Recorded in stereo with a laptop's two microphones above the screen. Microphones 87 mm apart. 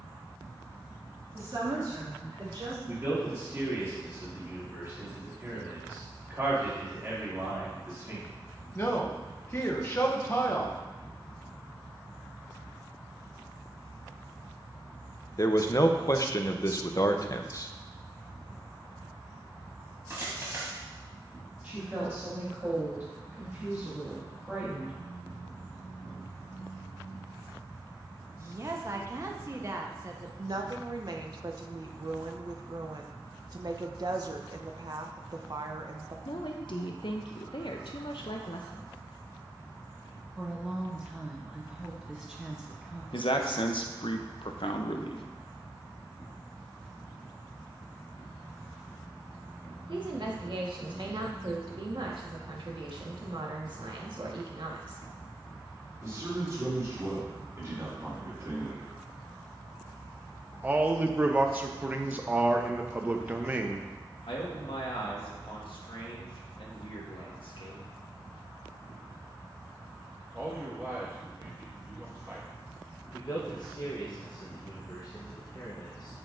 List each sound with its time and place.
1.3 s a woman speaking: 40° right (ahead or behind), 1.9 m; by 2.8 s 70° right (ahead or behind), 3.5 m
2.9 s a man speaking: 30° right (ahead or behind), 2.5 m
8.8 s a man speaking: 25° left (ahead or behind), 0.7 m
15.4 s a man speaking: 40° left (ahead or behind), 0.6 m
20.1 s a dropped coin: 35° right (ahead or behind), 1.6 m
21.6 s a woman speaking: 20° right (ahead or behind), 1.8 m
28.4 s a woman speaking: 35° right (ahead or behind), 0.8 m
30.4 s a woman speaking: 50° right (ahead or behind), 0.6 m
36.2 s a woman speaking: 65° left (ahead or behind), 0.5 m
40.4 s a woman speaking: 10° right (ahead or behind), 0.8 m
43.1 s a man speaking: 70° left (ahead or behind), 0.6 m
49.9 s a woman speaking: 60° right (ahead or behind), 1.3 m
56.0 s a man speaking: 35° right (ahead or behind), 2.5 m
60.6 s a man speaking: 20° right (ahead or behind), 0.7 m
64.3 s a man speaking: 80° left, 1.4 m
70.3 s a man speaking: 25° right (ahead or behind), 1.5 m
73.1 s a man speaking: 50° left (ahead or behind), 0.8 m